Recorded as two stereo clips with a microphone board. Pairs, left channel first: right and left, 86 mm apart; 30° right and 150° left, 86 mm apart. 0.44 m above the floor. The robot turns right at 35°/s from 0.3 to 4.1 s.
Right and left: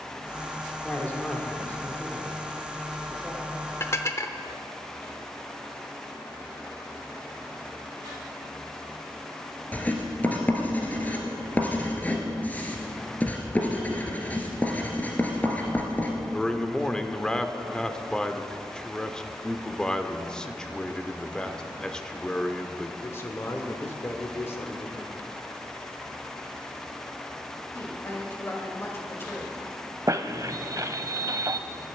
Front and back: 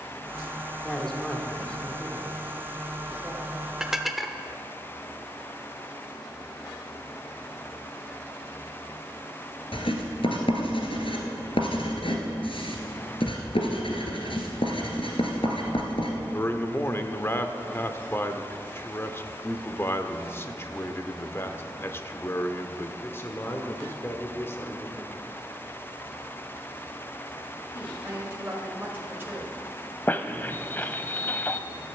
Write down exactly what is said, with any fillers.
Where's mine? During the morning, the raft passed by the picturesque group of islands situated in the vast estuary of the Islay. And welcome much for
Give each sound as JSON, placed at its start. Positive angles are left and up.
{"t": 0.8, "sound": "a woman speaking", "azimuth_deg": -105, "distance_m": 1.3}
{"t": 3.8, "sound": "dishes clattering", "azimuth_deg": -130, "distance_m": 0.8}
{"t": 9.7, "sound": "writing", "azimuth_deg": -15, "distance_m": 2.0}
{"t": 16.3, "sound": "a man speaking", "azimuth_deg": -15, "distance_m": 0.8}
{"t": 23.0, "sound": "a man speaking", "azimuth_deg": -60, "distance_m": 1.1}
{"t": 27.7, "sound": "a woman speaking", "azimuth_deg": -150, "distance_m": 1.8}
{"t": 30.1, "sound": "a squeak", "azimuth_deg": 40, "distance_m": 0.6}